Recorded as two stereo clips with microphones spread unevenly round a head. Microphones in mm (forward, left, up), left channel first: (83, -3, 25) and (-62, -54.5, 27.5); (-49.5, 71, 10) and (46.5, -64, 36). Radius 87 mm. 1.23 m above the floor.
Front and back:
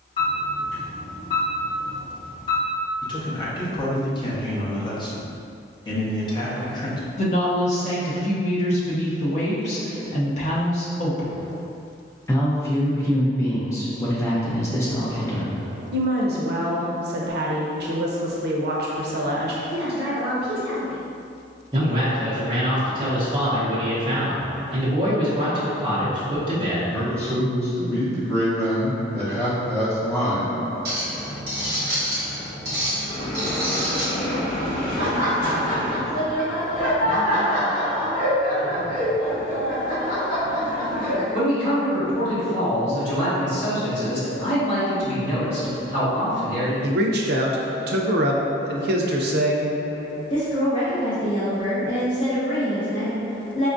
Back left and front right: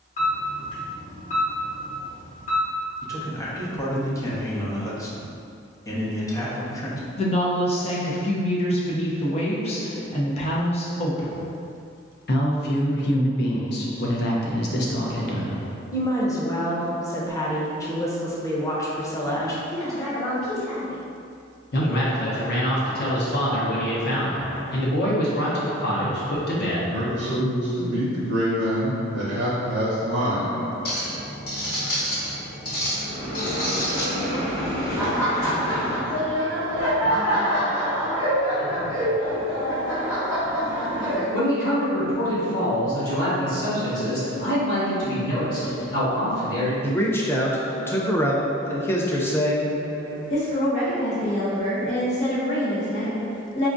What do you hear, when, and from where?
0.2 s a camera shutter: 75° left, 1.3 m
3.0 s a man speaking: 70° left, 0.8 m
7.2 s a woman speaking: 70° left, 0.6 m
12.3 s a man speaking: 95° left, 0.6 m
15.9 s a woman speaking: 165° right, 0.6 m
19.6 s a woman speaking: 175° right, 1.1 m
21.7 s a man speaking: 140° left, 0.7 m
26.9 s a man speaking: 60° right, 0.6 m
30.9 s a clink: 160° left, 1.1 m
33.1 s a bell: 90° left, 1.9 m
35.0 s laughter: 40° left, 1.4 m
41.3 s a man speaking: 90° left, 2.0 m
46.8 s a man speaking: 160° right, 0.5 m
50.3 s a woman speaking: 80° left, 0.7 m